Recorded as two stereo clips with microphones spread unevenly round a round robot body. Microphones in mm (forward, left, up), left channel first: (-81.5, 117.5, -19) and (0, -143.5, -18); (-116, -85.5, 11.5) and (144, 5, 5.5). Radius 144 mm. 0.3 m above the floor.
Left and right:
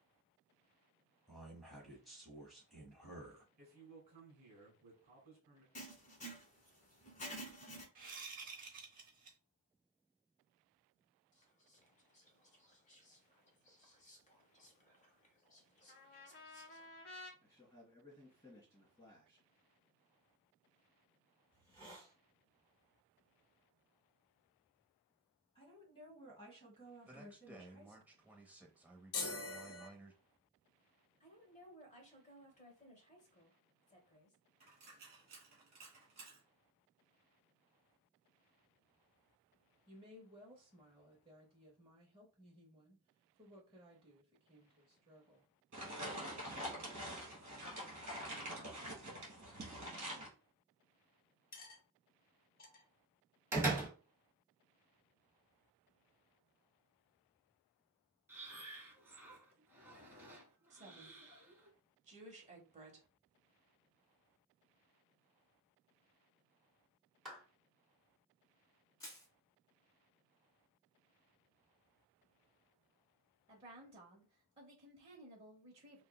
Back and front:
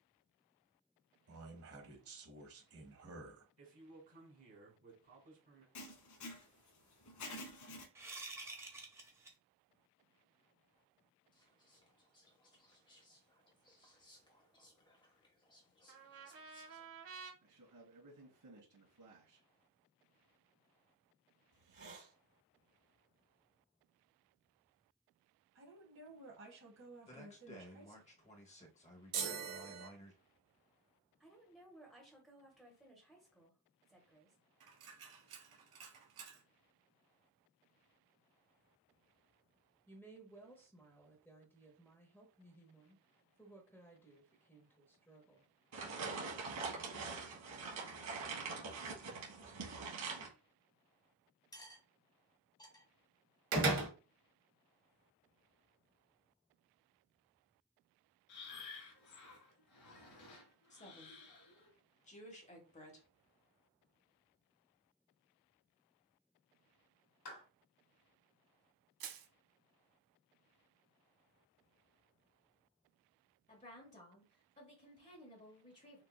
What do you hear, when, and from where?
1.3 s a man speaking: 20° left, 1.3 m
3.6 s a man speaking: 15° right, 1.8 m
5.8 s writing: 170° left, 1.2 m
8.0 s a whoosh: 50° right, 1.0 m
11.3 s whispering: 140° left, 1.0 m
15.9 s a trumpet: 55° left, 0.8 m
17.4 s a man speaking: 25° left, 3 m
21.5 s a hiss: 25° left, 3.5 m
25.6 s a woman speaking: 40° left, 1.8 m
27.1 s a man speaking: 150° right, 0.9 m
29.1 s a chime: 65° left, 0.9 m
31.2 s a woman speaking: 110° left, 1.2 m
34.6 s a dropped coin: 15° right, 2.5 m
39.9 s a woman speaking: 90° right, 1.0 m
45.7 s crumpling: 10° right, 2.5 m
51.5 s cutlery clinking: 130° left, 0.7 m
53.5 s a door slam: 5° left, 1.5 m
58.3 s breathing: 155° right, 1.5 m
60.7 s a woman speaking: 115° right, 1.2 m
67.2 s a clap: 160° right, 2.5 m
69.0 s crushing: 30° left, 0.9 m
73.5 s a woman speaking: 120° right, 1.1 m